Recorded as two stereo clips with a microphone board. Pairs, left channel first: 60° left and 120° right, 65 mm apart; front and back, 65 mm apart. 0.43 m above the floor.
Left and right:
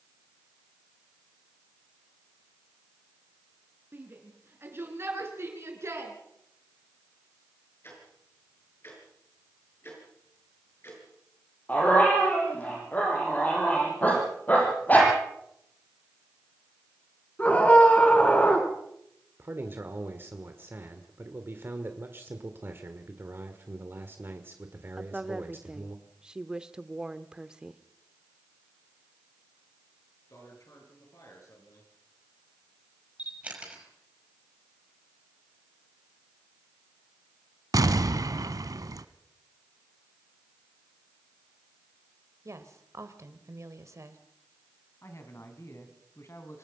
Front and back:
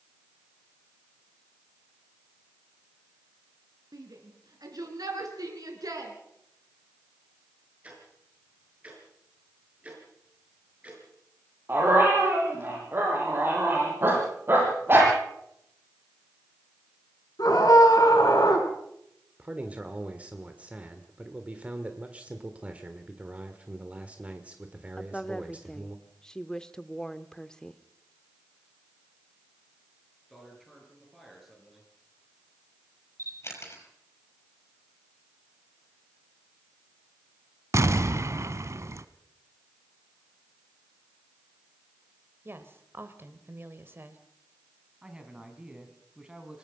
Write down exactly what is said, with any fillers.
Leaving, and you'll never see me again. Partings are always somewhat sad, but it will be found that much simple pleasure may be derived from the last nights with the various Above boys to everything, whom she wished to warn Percy. Daughter turned from the fire suddenly. Yes, often, Amelia said. I have an idea, which I will explain.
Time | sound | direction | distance
3.9 | a shout | 175° right | 5 m
7.8 | ticking | 110° left | 7 m
11.7 | a dog barking | 125° left | 8.5 m
17.4 | a scream | 5° right | 5.5 m
19.4 | a man speaking | 130° right | 1.6 m
25.0 | a woman speaking | 65° right | 0.8 m
30.3 | a man speaking | 90° left | 8.5 m
33.2 | a camera shutter | 50° right | 5.5 m
37.7 | an explosion | 140° right | 0.9 m
42.5 | a woman speaking | 135° right | 2 m
45.0 | a man speaking | 105° left | 3 m